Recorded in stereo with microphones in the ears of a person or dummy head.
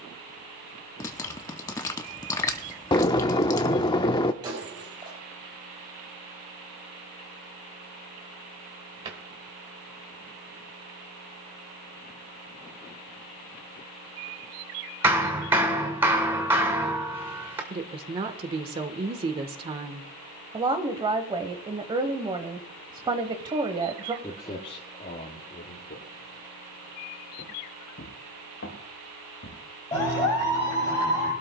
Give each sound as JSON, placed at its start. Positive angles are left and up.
{"t": 1.0, "sound": "dripping", "side_deg": 20, "distance_m": 0.6}
{"t": 2.9, "sound": "boiling", "side_deg": 25, "distance_m": 0.5}
{"t": 4.4, "sound": "breaking glass", "side_deg": -25, "distance_m": 4.5}
{"t": 9.1, "sound": "a cupboard door", "side_deg": -25, "distance_m": 1.4}
{"t": 15.0, "sound": "hammering", "side_deg": -15, "distance_m": 1.2}
{"t": 17.7, "sound": "a woman speaking", "side_deg": -30, "distance_m": 1.2}
{"t": 20.5, "sound": "a woman speaking", "side_deg": -20, "distance_m": 1.1}
{"t": 24.2, "sound": "footsteps", "side_deg": 25, "distance_m": 1.8}
{"t": 29.9, "sound": "a clap", "side_deg": 20, "distance_m": 8.0}